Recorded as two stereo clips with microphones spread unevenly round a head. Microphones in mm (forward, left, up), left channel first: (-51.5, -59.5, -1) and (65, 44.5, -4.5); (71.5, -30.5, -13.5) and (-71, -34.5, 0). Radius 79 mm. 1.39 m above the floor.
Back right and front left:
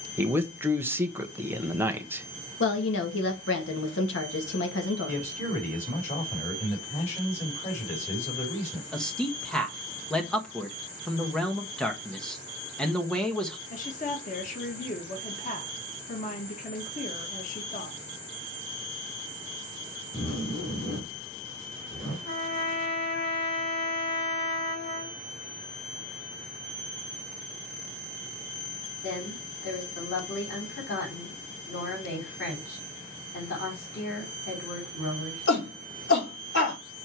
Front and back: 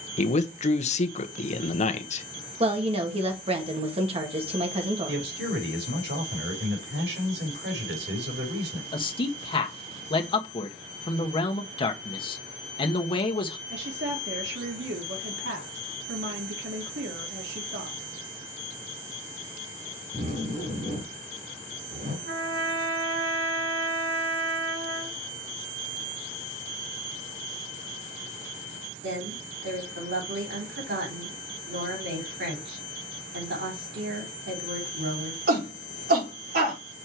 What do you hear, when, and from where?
0.2 s a man speaking: 35° right, 1.0 m
2.6 s a woman speaking: 130° right, 1.9 m
5.1 s a man speaking: 175° left, 3 m
8.9 s a man speaking: 55° right, 1.3 m
13.7 s a woman speaking: 175° left, 1.6 m
20.1 s a zipper: 165° left, 2.5 m
22.2 s a trumpet: straight behind, 3.5 m
29.0 s a woman speaking: 170° right, 4.5 m
35.5 s a shout: 165° right, 4 m